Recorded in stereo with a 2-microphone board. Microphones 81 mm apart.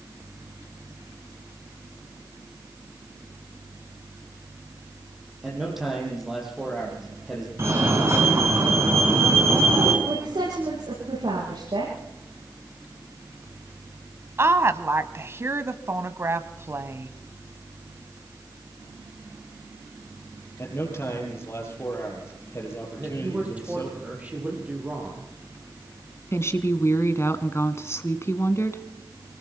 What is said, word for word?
At no time in these last four hours had his... With the sentiments of profound respect. I'd like to hear the phonograph play. At no time in these last four hours had his opportunity. If you were to torture her, she wouldn't do wrong. Think she'd be wearied out and gone to sleep, he wondered?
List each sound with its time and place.
5.4 s a man speaking: 5° right (ahead or behind), 7 m
7.6 s a fire alarm: 30° right (ahead or behind), 4 m
10.1 s a woman speaking: 75° right (ahead or behind), 9.5 m
14.4 s a woman speaking: 30° right (ahead or behind), 1.1 m
20.6 s a man speaking: 35° left (ahead or behind), 7 m
23.0 s a man speaking: 15° right (ahead or behind), 5.5 m
26.3 s a woman speaking: 35° left (ahead or behind), 1.6 m